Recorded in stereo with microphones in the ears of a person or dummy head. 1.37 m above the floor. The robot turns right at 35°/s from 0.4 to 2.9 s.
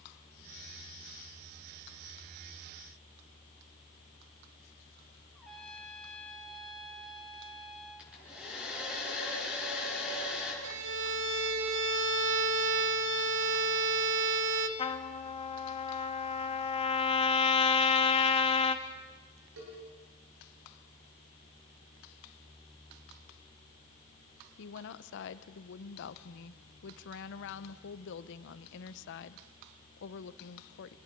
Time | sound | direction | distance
5.3 | a trumpet | centre (ahead or behind) | 3 m
8.0 | a hair dryer | 5° right (ahead or behind) | 8 m
10.6 | a violin | 65° right (ahead or behind) | 1.7 m
14.8 | a trumpet | 25° left (ahead or behind) | 1.1 m
19.6 | a cowbell | 80° right | 9 m
24.6 | a woman speaking | 65° left (ahead or behind) | 0.9 m